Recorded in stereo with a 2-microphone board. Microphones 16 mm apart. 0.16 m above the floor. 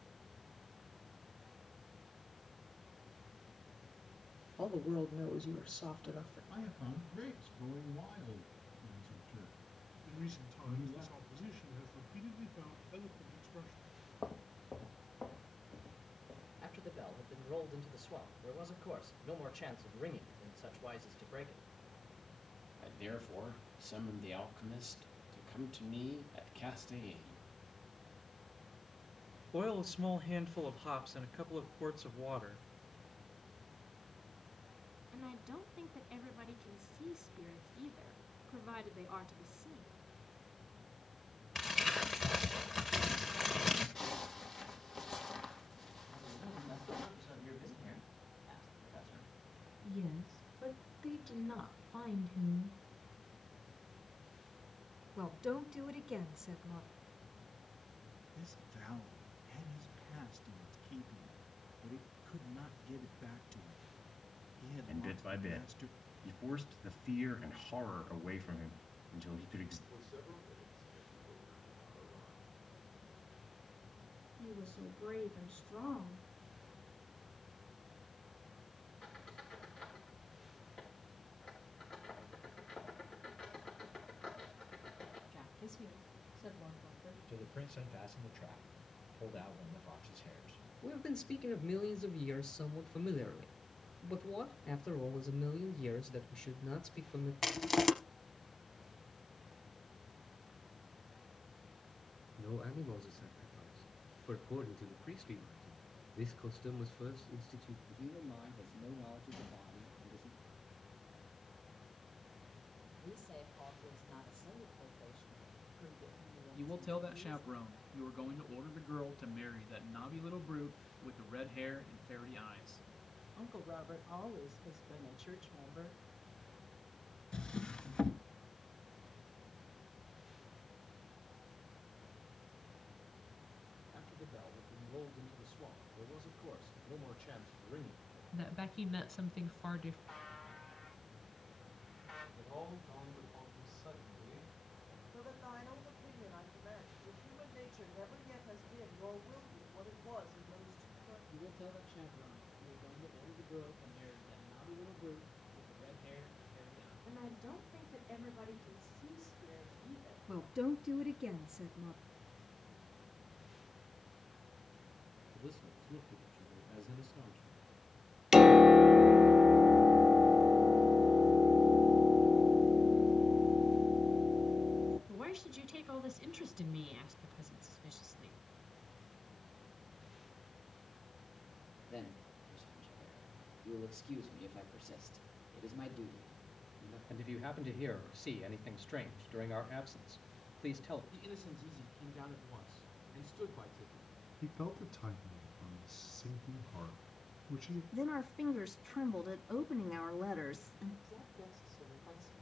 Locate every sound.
4.6 s a woman speaking: 70° left (ahead or behind), 3.5 m
6.5 s a man speaking: 55° left (ahead or behind), 4.5 m
10.1 s a man speaking: 50° left (ahead or behind), 3 m
14.2 s footsteps: 25° left (ahead or behind), 1.4 m; by 16.4 s 40° left (ahead or behind), 3.5 m
16.6 s a man speaking: 25° left (ahead or behind), 3.5 m
22.8 s a man speaking: 35° left (ahead or behind), 4 m
29.5 s a man speaking: 5° left (ahead or behind), 1.7 m
35.1 s a woman speaking: 30° right (ahead or behind), 1.1 m
41.5 s crumpling: 20° left (ahead or behind), 3 m
44.0 s a zipper: 35° left (ahead or behind), 2 m
46.1 s a man speaking: 30° left (ahead or behind), 7 m
49.8 s a woman speaking: 20° left (ahead or behind), 1.4 m
55.2 s a woman speaking: 25° right (ahead or behind), 1.0 m
58.4 s a man speaking: 40° left (ahead or behind), 1.8 m
64.9 s a man speaking: 25° left (ahead or behind), 2.5 m
69.9 s a man speaking: 35° left (ahead or behind), 7 m
74.4 s a woman speaking: 55° left (ahead or behind), 5 m
79.0 s a squeak: 75° left (ahead or behind), 5.5 m
85.3 s a woman speaking: 40° left (ahead or behind), 3.5 m
87.3 s a man speaking: 60° left (ahead or behind), 3.5 m
90.8 s a man speaking: 60° left (ahead or behind), 2.5 m
97.4 s crushing: 15° left (ahead or behind), 1.0 m
102.4 s a man speaking: 45° left (ahead or behind), 1.9 m
107.9 s a man speaking: 45° left (ahead or behind), 4.5 m
109.3 s a gunshot: 55° left (ahead or behind), 4 m
113.0 s a woman speaking: 70° left (ahead or behind), 4.5 m
116.5 s a man speaking: 25° left (ahead or behind), 1.3 m
123.4 s a woman speaking: 20° right (ahead or behind), 1.0 m
127.3 s a drawer: 60° left (ahead or behind), 0.5 m
133.9 s a man speaking: 70° left (ahead or behind), 5 m
138.3 s a woman speaking: 15° left (ahead or behind), 1.2 m
140.1 s a buzzer: 40° left (ahead or behind), 7.5 m
142.3 s a man speaking: 30° left (ahead or behind), 7.5 m
145.1 s a woman speaking: 35° left (ahead or behind), 7.5 m
151.3 s a man speaking: 65° left (ahead or behind), 3.5 m
157.1 s a woman speaking: 45° left (ahead or behind), 8.5 m
160.3 s a woman speaking: 5° right (ahead or behind), 1.2 m
165.3 s a man speaking: 50° left (ahead or behind), 3.5 m
168.3 s a piano: 25° right (ahead or behind), 1.0 m
175.1 s a woman speaking: 10° right (ahead or behind), 1.0 m
181.9 s a man speaking: 70° left (ahead or behind), 4.5 m
187.1 s a man speaking: 30° left (ahead or behind), 3 m
191.1 s a man speaking: 60° left (ahead or behind), 6 m
194.4 s a man speaking: 25° left (ahead or behind), 1.2 m
197.9 s a woman speaking: 5° left (ahead or behind), 1.7 m
201.0 s a woman speaking: 35° left (ahead or behind), 6.5 m